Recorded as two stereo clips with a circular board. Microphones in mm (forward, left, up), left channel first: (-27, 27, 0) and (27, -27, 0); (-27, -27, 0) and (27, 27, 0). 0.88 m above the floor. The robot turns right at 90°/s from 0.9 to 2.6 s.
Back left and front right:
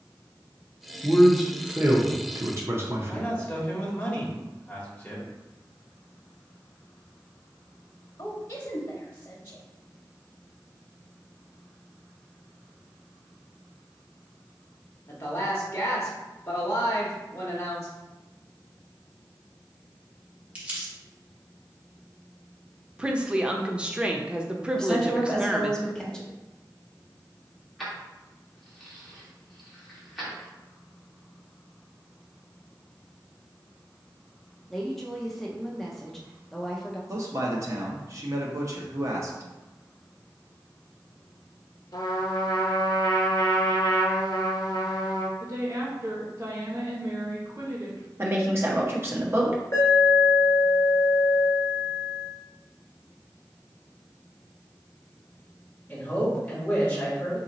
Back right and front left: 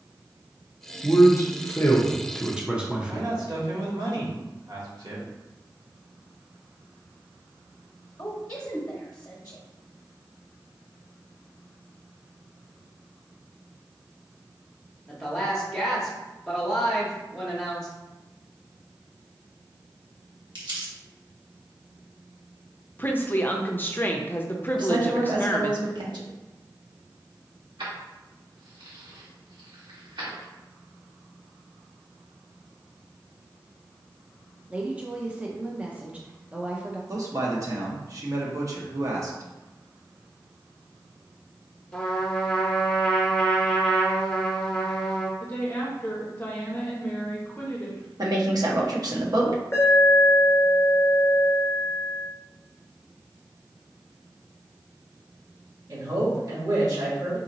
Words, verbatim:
Words fail me to express my feelings. Why not stuff him with honey? Asked Tip. Oh, isn't there? Said Chip. At the last gasp, but alive, one announced. Princely Unconstrained has the privilege of experiment. Lady Julia sent you a message, though I forgot. Close by the town, she met a butcher who asked, The day after, Diana and Mary quitted it. I'm making several trips in the boat. In hope and wish I've heard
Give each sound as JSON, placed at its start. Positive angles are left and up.
{"t": 1.0, "sound": "a man speaking", "azimuth_deg": -165, "distance_m": 0.9}
{"t": 3.1, "sound": "a man speaking", "azimuth_deg": 65, "distance_m": 1.7}
{"t": 8.2, "sound": "a woman speaking", "azimuth_deg": 170, "distance_m": 0.8}
{"t": 15.1, "sound": "a woman speaking", "azimuth_deg": 145, "distance_m": 0.9}
{"t": 20.6, "sound": "crumpling", "azimuth_deg": 30, "distance_m": 1.4}
{"t": 23.0, "sound": "a woman speaking", "azimuth_deg": -105, "distance_m": 0.5}
{"t": 24.7, "sound": "a woman speaking", "azimuth_deg": 55, "distance_m": 1.2}
{"t": 27.8, "sound": "keys jangling", "azimuth_deg": 45, "distance_m": 1.6}
{"t": 34.7, "sound": "a woman speaking", "azimuth_deg": 55, "distance_m": 0.6}
{"t": 37.1, "sound": "a man speaking", "azimuth_deg": 5, "distance_m": 1.1}
{"t": 41.9, "sound": "a trumpet", "azimuth_deg": 150, "distance_m": 0.8}
{"t": 45.4, "sound": "a woman speaking", "azimuth_deg": -80, "distance_m": 0.7}
{"t": 48.2, "sound": "a woman speaking", "azimuth_deg": 15, "distance_m": 0.9}
{"t": 49.7, "sound": "an alarm", "azimuth_deg": 170, "distance_m": 1.1}
{"t": 55.9, "sound": "a man speaking", "azimuth_deg": 65, "distance_m": 1.9}